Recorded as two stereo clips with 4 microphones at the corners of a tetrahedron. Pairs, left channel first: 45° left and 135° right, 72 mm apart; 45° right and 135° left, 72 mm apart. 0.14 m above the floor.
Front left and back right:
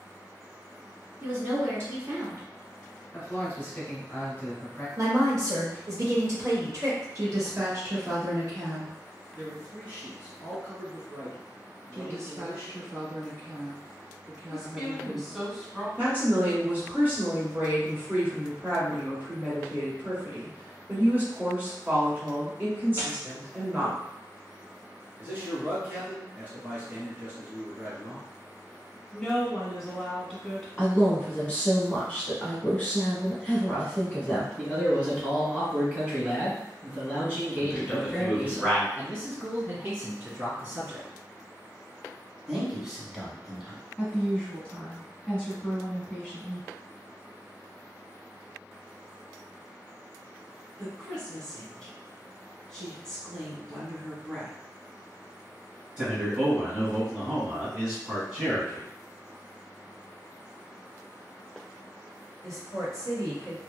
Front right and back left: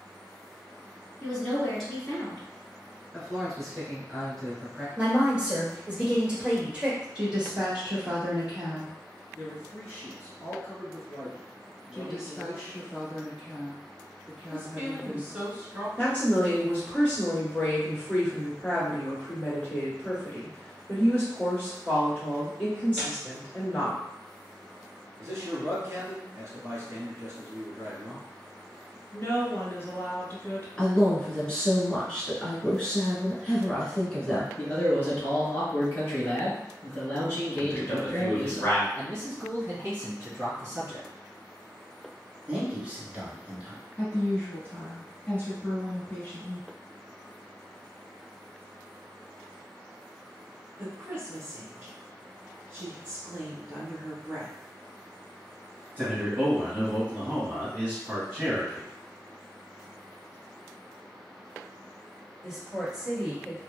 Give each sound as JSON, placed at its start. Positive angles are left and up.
{"t": 1.2, "sound": "a woman speaking", "azimuth_deg": -125, "distance_m": 1.6}
{"t": 3.1, "sound": "a man speaking", "azimuth_deg": 40, "distance_m": 1.4}
{"t": 5.0, "sound": "a woman speaking", "azimuth_deg": -160, "distance_m": 1.7}
{"t": 7.2, "sound": "a woman speaking", "azimuth_deg": -155, "distance_m": 1.6}
{"t": 9.3, "sound": "a man speaking", "azimuth_deg": -80, "distance_m": 1.9}
{"t": 11.9, "sound": "a woman speaking", "azimuth_deg": -140, "distance_m": 1.5}
{"t": 14.5, "sound": "a woman speaking", "azimuth_deg": 145, "distance_m": 1.2}
{"t": 16.0, "sound": "a woman speaking", "azimuth_deg": -95, "distance_m": 1.4}
{"t": 23.0, "sound": "tearing paper", "azimuth_deg": -140, "distance_m": 1.2}
{"t": 25.2, "sound": "a man speaking", "azimuth_deg": 170, "distance_m": 1.6}
{"t": 29.1, "sound": "a woman speaking", "azimuth_deg": -45, "distance_m": 1.1}
{"t": 30.8, "sound": "a man speaking", "azimuth_deg": 15, "distance_m": 1.1}
{"t": 34.6, "sound": "a man speaking", "azimuth_deg": -80, "distance_m": 1.9}
{"t": 37.6, "sound": "a man speaking", "azimuth_deg": -55, "distance_m": 1.4}
{"t": 39.0, "sound": "a man speaking", "azimuth_deg": 180, "distance_m": 2.0}
{"t": 42.5, "sound": "a man speaking", "azimuth_deg": 150, "distance_m": 1.1}
{"t": 44.0, "sound": "a woman speaking", "azimuth_deg": -5, "distance_m": 1.2}
{"t": 50.8, "sound": "a woman speaking", "azimuth_deg": 130, "distance_m": 1.1}
{"t": 56.0, "sound": "a man speaking", "azimuth_deg": 165, "distance_m": 1.8}
{"t": 62.4, "sound": "a woman speaking", "azimuth_deg": -145, "distance_m": 2.0}